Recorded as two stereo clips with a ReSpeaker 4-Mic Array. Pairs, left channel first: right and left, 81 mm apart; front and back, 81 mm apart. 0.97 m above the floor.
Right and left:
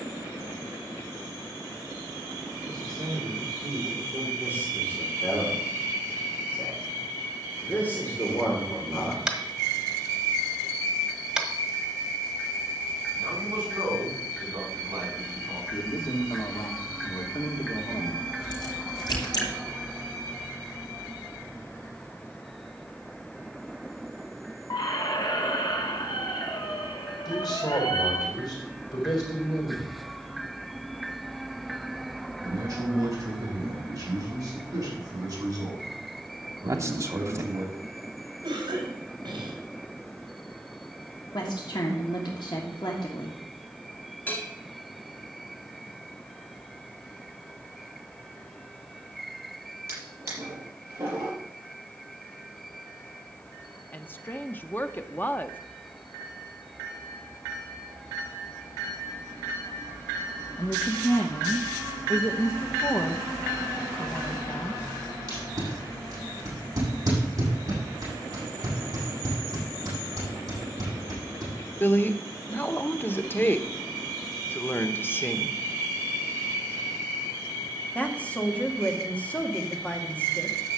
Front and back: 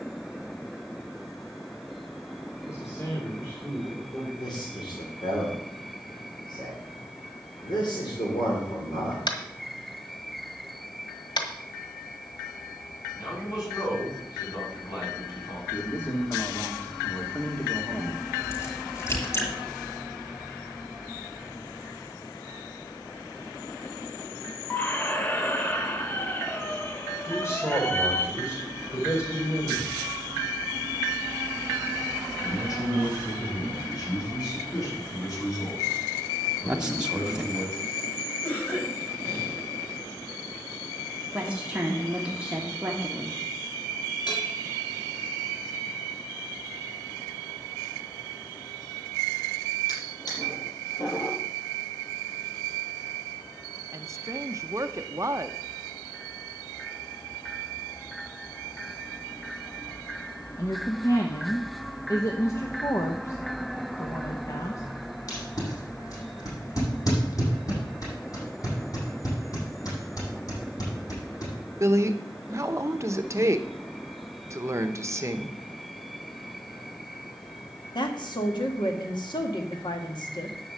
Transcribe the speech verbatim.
This is the bell set. This is the one for love. Now you must go, said Doctor Gladly to Tom. We're missing from our roster, and we're planning to go home. Big sorrow, Marquis. The best in many. The natural life-taking hormone is usually sufficient for this result. That's the sort of thing with West turned and looked at Chet reflectively. And strange work it was. And your companion, is it Mister Ford? The woman asked. Billy, how long does it take to learn to sing? That soldier who had been so dignified and stiff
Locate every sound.
2.6 s a man speaking: 50° left, 2 m; by 4.3 s 55° left, 4 m
4.4 s a man speaking: 25° right, 3.5 m
9.3 s tapping: 10° left, 1.4 m
13.2 s a man speaking: 45° left, 7.5 m
15.7 s a man speaking: 65° right, 2 m
18.4 s a crack: 55° right, 5 m
24.7 s a squeak: 65° right, 1.4 m
27.2 s a man speaking: 55° right, 5.5 m
32.4 s a man speaking: 45° left, 6 m
36.6 s a man speaking: 110° left, 0.7 m
38.4 s a cough: 65° left, 4.5 m
41.3 s a woman speaking: 105° right, 1.5 m
44.3 s a bell: 20° right, 2.5 m
49.9 s a drawer: 35° left, 5.5 m
53.9 s a woman speaking: 145° right, 0.6 m
60.6 s a woman speaking: 40° right, 1.0 m
65.3 s tape being pulled: 45° left, 7.5 m
71.8 s a woman speaking: 145° right, 0.9 m
78.0 s a woman speaking: 20° right, 1.8 m